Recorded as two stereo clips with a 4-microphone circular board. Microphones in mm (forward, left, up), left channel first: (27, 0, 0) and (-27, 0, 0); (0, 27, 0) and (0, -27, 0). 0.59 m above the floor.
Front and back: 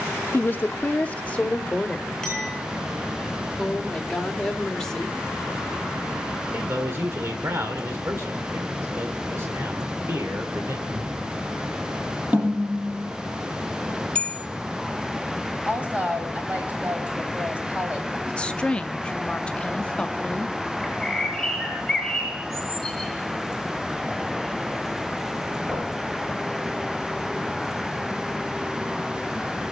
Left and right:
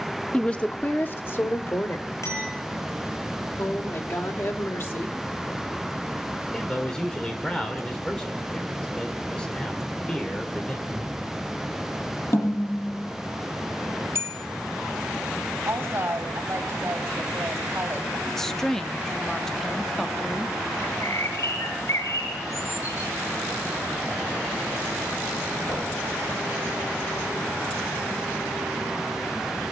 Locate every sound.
0.3 s a woman speaking: 25° left, 0.8 m; by 2.1 s 70° left, 1.7 m
2.2 s a clink: 80° left, 9.5 m
3.6 s a woman speaking: 80° left, 1.6 m
6.5 s a man speaking: 160° left, 1.8 m
10.9 s breathing: 120° left, 7 m
12.3 s a snare drum: 115° left, 7 m
14.2 s a bell: 65° right, 0.9 m
15.7 s a woman speaking: 115° right, 3.5 m
18.3 s a woman speaking: 25° left, 0.6 m
20.8 s a bird: 85° left, 7.5 m
25.7 s knocking: 90° left, 8 m